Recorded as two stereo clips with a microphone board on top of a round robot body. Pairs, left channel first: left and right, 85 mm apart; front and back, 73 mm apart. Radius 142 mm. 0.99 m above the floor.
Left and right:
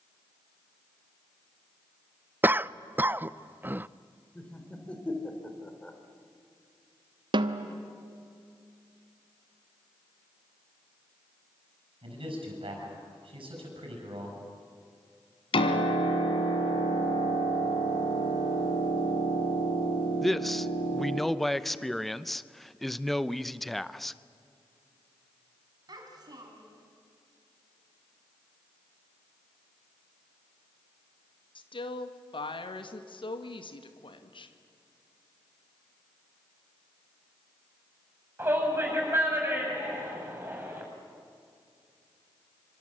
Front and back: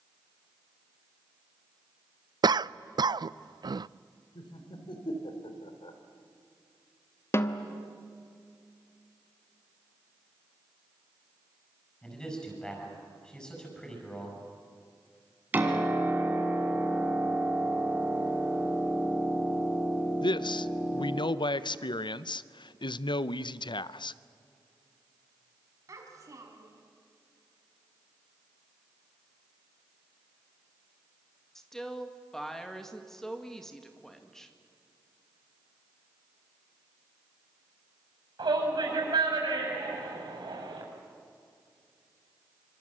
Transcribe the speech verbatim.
And it is too bad. She's such a pretty girl. This, we know by experience, is no easy task. Still, fire isn't so easy to quench. Holy humanity!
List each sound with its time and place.
2.4 s a cough: 155° right, 0.5 m
4.3 s laughter: 15° left, 3.5 m
7.3 s a snare drum: 55° right, 1.1 m
12.0 s a man speaking: 80° right, 7 m
15.5 s a piano: 110° left, 2 m
20.2 s a man speaking: straight ahead, 0.6 m
25.9 s a child speaking: 130° right, 5 m
31.6 s a woman speaking: 85° left, 2 m
38.4 s a shout: 155° right, 7.5 m